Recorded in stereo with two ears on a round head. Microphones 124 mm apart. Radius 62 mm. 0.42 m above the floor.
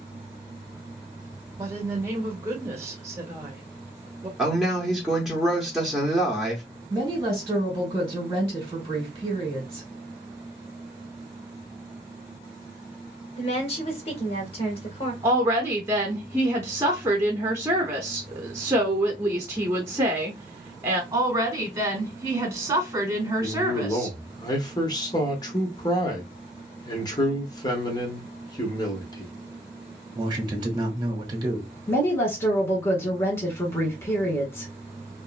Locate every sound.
1.6 s a woman speaking: 20° right (ahead or behind), 1.2 m
4.4 s a man speaking: 5° right (ahead or behind), 0.8 m
6.9 s a woman speaking: 20° right (ahead or behind), 2 m
13.4 s a woman speaking: 45° left (ahead or behind), 1.0 m
15.2 s a woman speaking: 20° right (ahead or behind), 0.8 m
21.1 s a woman speaking: 25° right (ahead or behind), 1.3 m
23.4 s a man speaking: 30° left (ahead or behind), 0.9 m
30.1 s a man speaking: 35° right (ahead or behind), 1.1 m
31.9 s a woman speaking: 20° left (ahead or behind), 1.3 m